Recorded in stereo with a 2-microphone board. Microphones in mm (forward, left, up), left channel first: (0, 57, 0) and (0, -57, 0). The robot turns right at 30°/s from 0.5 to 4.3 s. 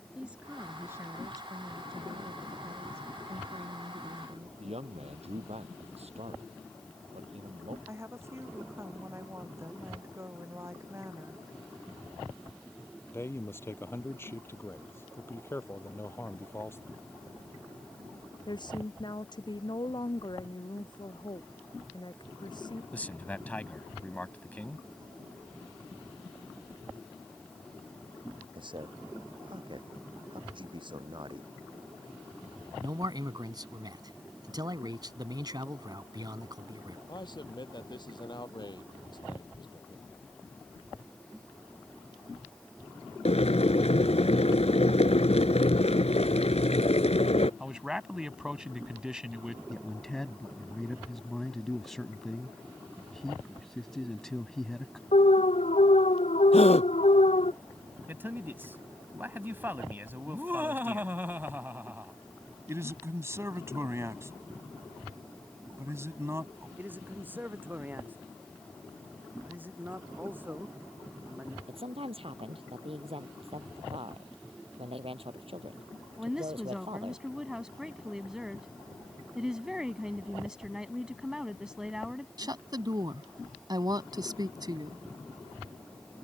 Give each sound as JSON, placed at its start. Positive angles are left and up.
{"t": 0.1, "sound": "a woman speaking", "azimuth_deg": -170}
{"t": 4.6, "sound": "a man speaking", "side_deg": -65}
{"t": 7.9, "sound": "a woman speaking", "side_deg": -25}
{"t": 13.1, "sound": "a man speaking", "side_deg": 20}
{"t": 18.5, "sound": "a woman speaking", "side_deg": 40}
{"t": 22.9, "sound": "a man speaking", "side_deg": 15}
{"t": 28.6, "sound": "a man speaking", "side_deg": -45}
{"t": 32.8, "sound": "a man speaking", "side_deg": -40}
{"t": 37.1, "sound": "a man speaking", "side_deg": 40}
{"t": 43.2, "sound": "boiling", "side_deg": 65}
{"t": 47.6, "sound": "a man speaking", "side_deg": -5}
{"t": 49.7, "sound": "a man speaking", "side_deg": 5}
{"t": 55.1, "sound": "an alarm", "side_deg": 75}
{"t": 56.5, "sound": "a gasp", "side_deg": 65}
{"t": 58.1, "sound": "a man speaking", "side_deg": -20}
{"t": 60.3, "sound": "laughter", "side_deg": -20}
{"t": 62.7, "sound": "a man speaking", "side_deg": -25}
{"t": 66.8, "sound": "a man speaking", "side_deg": -15}
{"t": 71.7, "sound": "a woman speaking", "side_deg": -55}
{"t": 76.2, "sound": "a woman speaking", "side_deg": -5}
{"t": 82.4, "sound": "a woman speaking", "side_deg": -35}